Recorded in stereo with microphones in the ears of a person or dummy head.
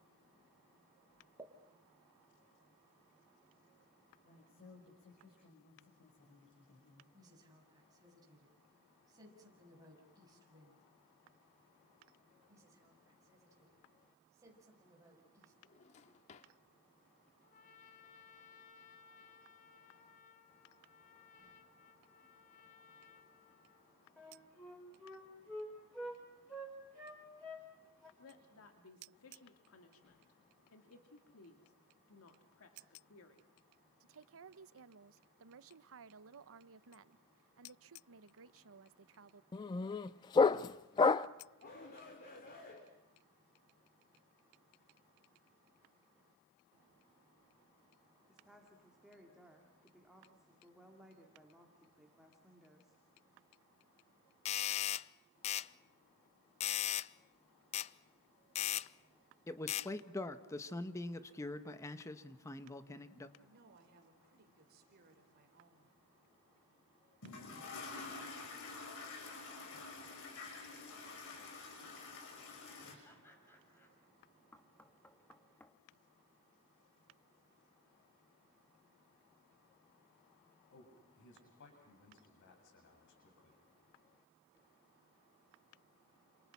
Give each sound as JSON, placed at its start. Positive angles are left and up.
{"t": 1.4, "sound": "a pop", "side_deg": -15, "distance_m": 1.7}
{"t": 4.2, "sound": "a woman speaking", "side_deg": 40, "distance_m": 5.5}
{"t": 7.1, "sound": "a woman speaking", "side_deg": -20, "distance_m": 7.0}
{"t": 12.5, "sound": "a woman speaking", "side_deg": -15, "distance_m": 7.0}
{"t": 15.6, "sound": "a drawer", "side_deg": 35, "distance_m": 1.3}
{"t": 17.4, "sound": "a trumpet", "side_deg": 45, "distance_m": 2.5}
{"t": 24.2, "sound": "a flute", "side_deg": 5, "distance_m": 6.0}
{"t": 28.2, "sound": "a woman speaking", "side_deg": 70, "distance_m": 2.5}
{"t": 34.0, "sound": "a woman speaking", "side_deg": -70, "distance_m": 1.0}
{"t": 39.5, "sound": "a dog barking", "side_deg": 20, "distance_m": 0.6}
{"t": 41.6, "sound": "a shout", "side_deg": 45, "distance_m": 3.0}
{"t": 48.3, "sound": "a woman speaking", "side_deg": 0, "distance_m": 3.0}
{"t": 54.5, "sound": "a doorbell", "side_deg": 30, "distance_m": 0.5}
{"t": 59.5, "sound": "a man speaking", "side_deg": 15, "distance_m": 1.4}
{"t": 63.4, "sound": "a woman speaking", "side_deg": -50, "distance_m": 4.5}
{"t": 67.2, "sound": "a toilet flushing", "side_deg": 70, "distance_m": 6.0}
{"t": 73.0, "sound": "laughter", "side_deg": 15, "distance_m": 8.0}
{"t": 74.5, "sound": "knocking", "side_deg": 10, "distance_m": 1.5}
{"t": 80.7, "sound": "a man speaking", "side_deg": 60, "distance_m": 6.5}